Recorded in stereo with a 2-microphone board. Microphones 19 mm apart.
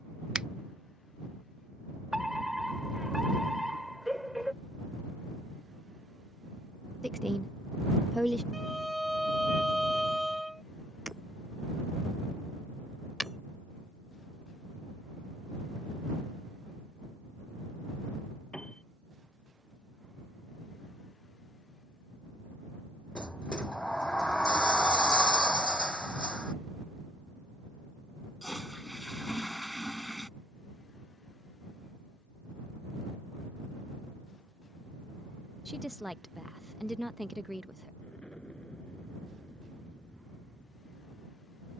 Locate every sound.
0.3 s a finger snap: 55° right (ahead or behind)
2.1 s a fire alarm: 15° right (ahead or behind)
7.0 s a woman speaking: 20° right (ahead or behind)
8.5 s a violin: centre (ahead or behind)
11.1 s breaking glass: 35° right (ahead or behind)
13.2 s breaking glass: 5° right (ahead or behind)
18.5 s a piano: 55° left (ahead or behind)
23.1 s a sliding door: 45° left (ahead or behind)
28.4 s a toilet flushing: 20° left (ahead or behind)
35.6 s a woman speaking: 25° right (ahead or behind)
38.0 s an explosion: 75° left (ahead or behind)